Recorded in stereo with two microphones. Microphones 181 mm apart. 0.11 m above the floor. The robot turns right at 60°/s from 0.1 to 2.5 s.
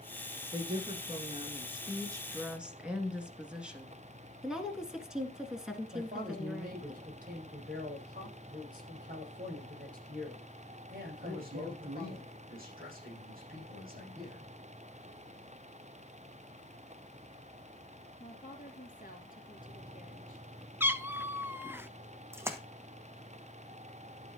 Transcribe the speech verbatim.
They differed from them in speech, dress, and disposition. The night of the sixteenth to the seventeenth of February. My father's new neighbors obtained a barrel of hop roots from California the next year. And I was slow to believe this trusting these people as I did. My father himself took me to the carriage.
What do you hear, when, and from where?
0.5 s a woman speaking: 130° right, 1.9 m; by 4.0 s 10° right, 1.9 m
4.4 s a woman speaking: 5° right (ahead or behind), 1.4 m
5.9 s a woman speaking: 50° right (ahead or behind), 4.5 m
11.2 s a man speaking: 55° right (ahead or behind), 7 m
18.2 s a woman speaking: 50° left (ahead or behind), 2.5 m
20.8 s a cat meowing: 10° right (ahead or behind), 0.5 m
22.3 s a splash: 15° right (ahead or behind), 1.0 m